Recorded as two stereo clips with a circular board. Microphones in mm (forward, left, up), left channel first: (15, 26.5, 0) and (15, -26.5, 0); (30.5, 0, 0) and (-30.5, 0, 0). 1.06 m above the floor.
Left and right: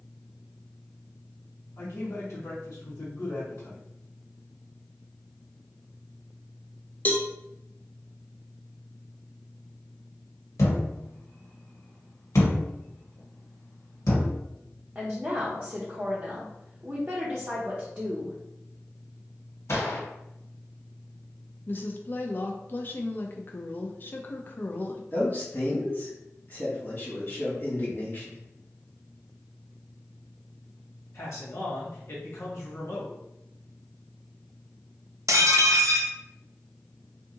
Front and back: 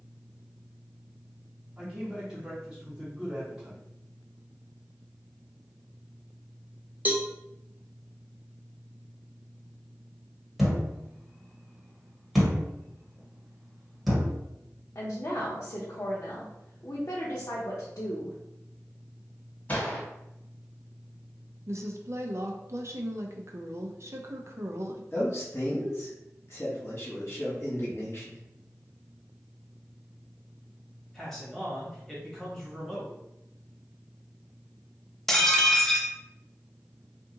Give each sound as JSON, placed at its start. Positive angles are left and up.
{"t": 1.8, "sound": "a man speaking", "azimuth_deg": 105, "distance_m": 1.1}
{"t": 7.0, "sound": "a cowbell", "azimuth_deg": 135, "distance_m": 0.5}
{"t": 10.6, "sound": "a thud", "azimuth_deg": 90, "distance_m": 1.3}
{"t": 14.9, "sound": "a woman speaking", "azimuth_deg": -25, "distance_m": 0.7}
{"t": 19.7, "sound": "a gunshot", "azimuth_deg": 60, "distance_m": 1.7}
{"t": 21.7, "sound": "a woman speaking", "azimuth_deg": 140, "distance_m": 0.6}
{"t": 25.1, "sound": "a man speaking", "azimuth_deg": 40, "distance_m": 1.5}
{"t": 31.1, "sound": "a man speaking", "azimuth_deg": 80, "distance_m": 1.4}
{"t": 35.3, "sound": "dishes clattering", "azimuth_deg": -85, "distance_m": 0.5}